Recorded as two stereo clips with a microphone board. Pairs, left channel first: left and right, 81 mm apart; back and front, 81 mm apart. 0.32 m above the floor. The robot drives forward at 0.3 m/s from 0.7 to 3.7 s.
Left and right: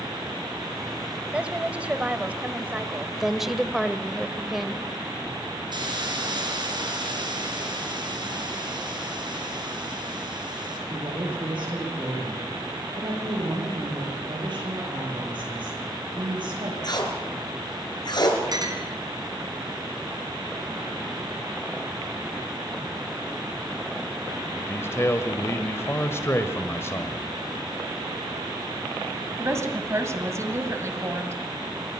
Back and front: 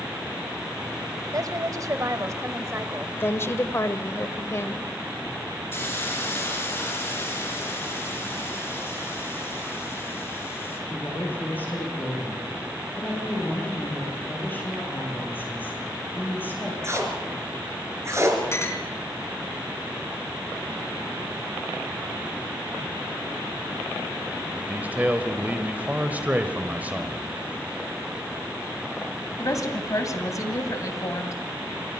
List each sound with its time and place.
1.3 s a woman speaking: 20° right, 1.4 m; by 3.1 s 35° right, 1.1 m
3.2 s a woman speaking: 170° right, 1.0 m; by 5.0 s 175° right, 1.1 m
5.7 s a hiss: 120° right, 4.5 m
10.9 s a woman speaking: 115° right, 8.5 m
16.8 s tape being pulled: 55° left, 3 m
18.5 s a clink: 125° right, 2.5 m
24.6 s a man speaking: 55° left, 1.3 m
29.4 s a woman speaking: 140° right, 2 m